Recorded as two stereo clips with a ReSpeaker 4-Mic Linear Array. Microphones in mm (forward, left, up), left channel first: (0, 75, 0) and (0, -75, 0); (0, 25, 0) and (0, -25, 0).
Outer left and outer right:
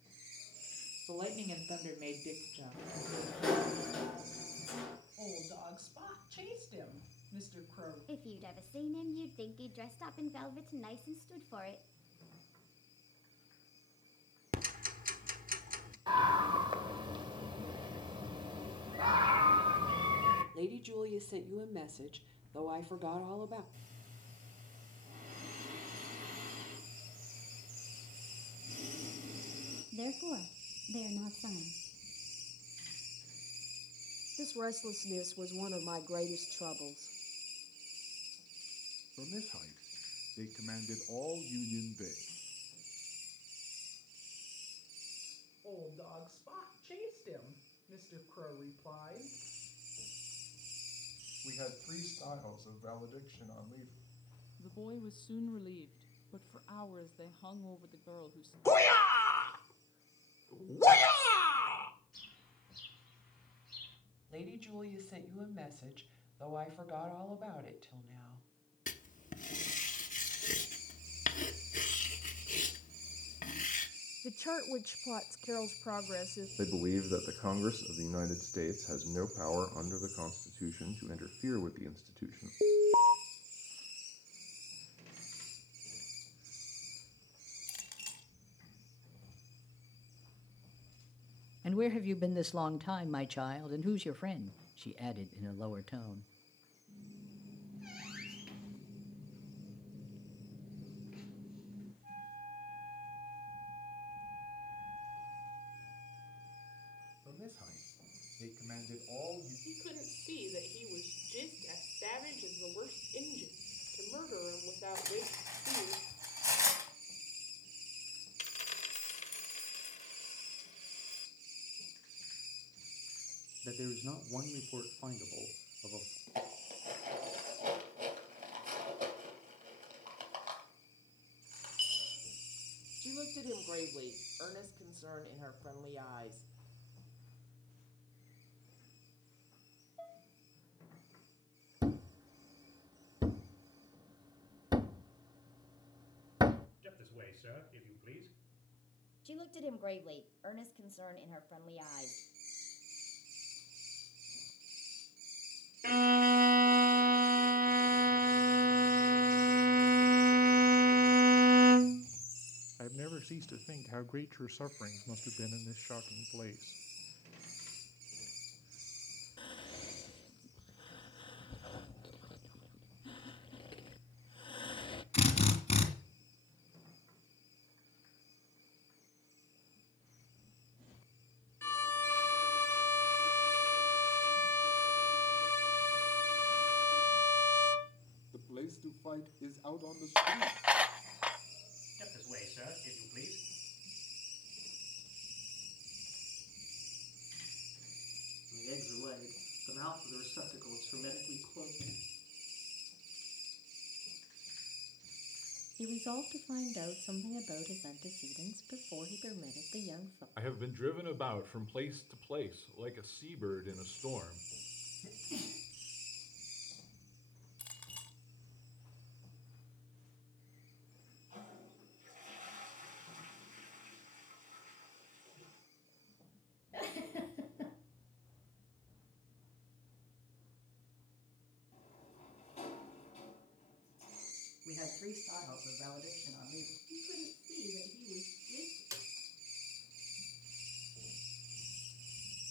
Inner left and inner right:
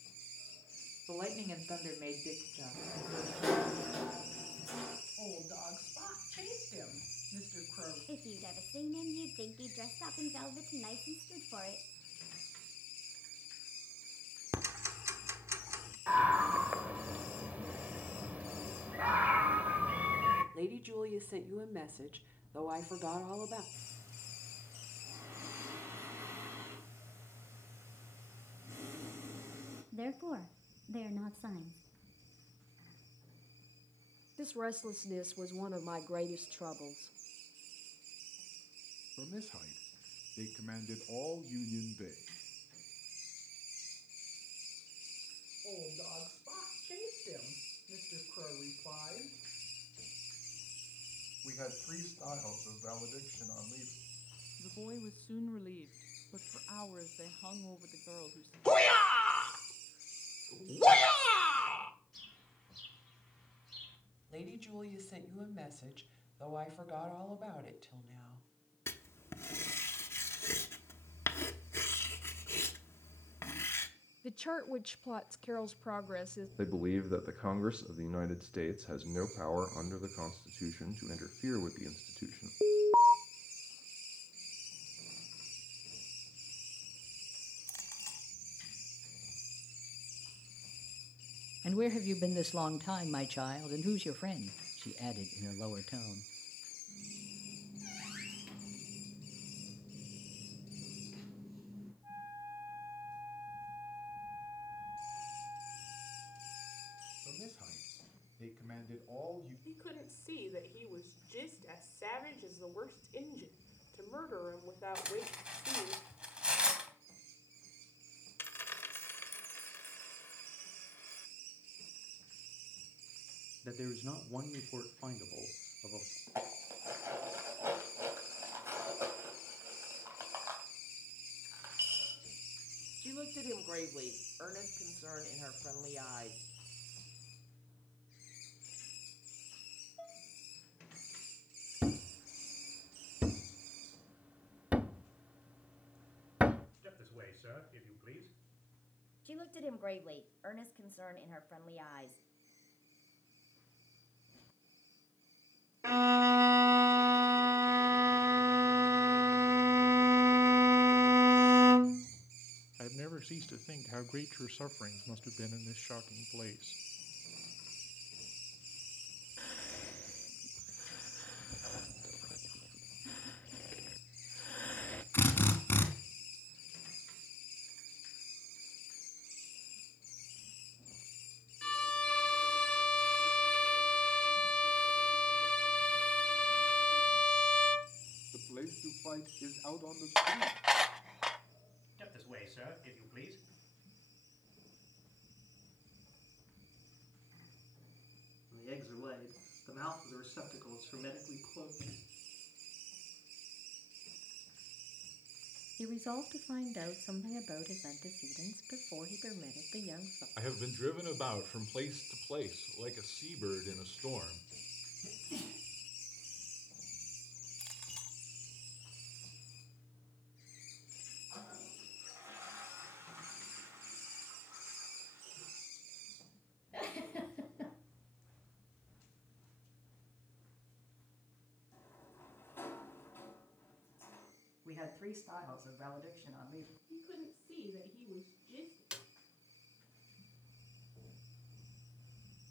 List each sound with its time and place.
1.1 s a woman speaking: 40° right (ahead or behind), 2.5 m
2.7 s a sliding door: 5° left (ahead or behind), 7 m
5.2 s a woman speaking: 30° right (ahead or behind), 4 m
8.1 s a woman speaking: 5° left (ahead or behind), 1.1 m
14.5 s ticking: 70° right (ahead or behind), 1.0 m
16.1 s a scream: 30° right (ahead or behind), 2.5 m
20.5 s a woman speaking: 40° right (ahead or behind), 1.6 m
23.7 s breathing: 70° right (ahead or behind), 4.5 m
29.9 s a woman speaking: 40° right (ahead or behind), 0.8 m
34.4 s a woman speaking: 25° right (ahead or behind), 0.7 m
39.2 s a man speaking: 10° left (ahead or behind), 1.0 m
45.6 s a woman speaking: 5° left (ahead or behind), 3 m
51.4 s a man speaking: 30° left (ahead or behind), 3.5 m
54.6 s a woman speaking: 35° left (ahead or behind), 0.6 m
58.6 s a shout: 20° left (ahead or behind), 2.5 m
62.1 s a bird: centre (ahead or behind), 8.5 m
64.3 s a woman speaking: 10° right (ahead or behind), 4 m
68.9 s writing: 60° left (ahead or behind), 1.1 m
74.2 s a woman speaking: 20° left (ahead or behind), 0.5 m
76.6 s a man speaking: 20° right (ahead or behind), 0.8 m
82.6 s an alarm: 60° right (ahead or behind), 0.6 m
87.7 s a clink: 75° left (ahead or behind), 1.7 m
91.6 s a man speaking: 5° right (ahead or behind), 0.6 m
96.9 s a squeak: 5° right (ahead or behind), 4 m
102.0 s a flute: 75° right (ahead or behind), 2.5 m
107.2 s a man speaking: 15° right (ahead or behind), 3.5 m
109.7 s a woman speaking: 60° left (ahead or behind), 2.5 m
115.0 s cutlery clinking: 20° right (ahead or behind), 3 m
118.4 s a dropped coin: 50° left (ahead or behind), 0.8 m
123.6 s a man speaking: 25° right (ahead or behind), 1.4 m
126.3 s dishes clattering: 65° right (ahead or behind), 3 m
133.0 s a woman speaking: 30° right (ahead or behind), 1.9 m
140.0 s dishes clattering: 5° right (ahead or behind), 2.5 m
141.8 s a thud: 30° right (ahead or behind), 0.6 m
146.8 s a man speaking: 70° right (ahead or behind), 7.5 m
149.2 s a woman speaking: 40° left (ahead or behind), 1.3 m
155.8 s a violin: 80° right, 0.5 m
162.8 s a man speaking: 20° left (ahead or behind), 0.6 m
169.4 s whispering: 35° left (ahead or behind), 0.6 m
175.1 s a drill: 45° left (ahead or behind), 2.5 m
181.6 s a violin: 15° left (ahead or behind), 1.1 m
188.3 s a man speaking: 40° left (ahead or behind), 1.5 m
190.2 s dishes clattering: 10° right (ahead or behind), 0.7 m
192.0 s a man speaking: 10° right (ahead or behind), 6.5 m
198.5 s a man speaking: 25° left (ahead or behind), 6 m
201.8 s a thud: 50° right (ahead or behind), 3.5 m
205.8 s a woman speaking: 30° right (ahead or behind), 1.2 m
210.4 s a man speaking: 10° right (ahead or behind), 1.6 m
215.0 s a sneeze: 5° left (ahead or behind), 6 m
217.6 s a clink: 10° left (ahead or behind), 1.8 m
221.3 s a toilet flushing: 65° right (ahead or behind), 5.5 m
226.7 s a giggle: 20° left (ahead or behind), 5 m
231.7 s a sliding door: 50° left (ahead or behind), 3 m
234.7 s a man speaking: 65° right (ahead or behind), 6 m
236.9 s a woman speaking: 10° left (ahead or behind), 7 m
238.9 s a snare drum: 20° right (ahead or behind), 1.4 m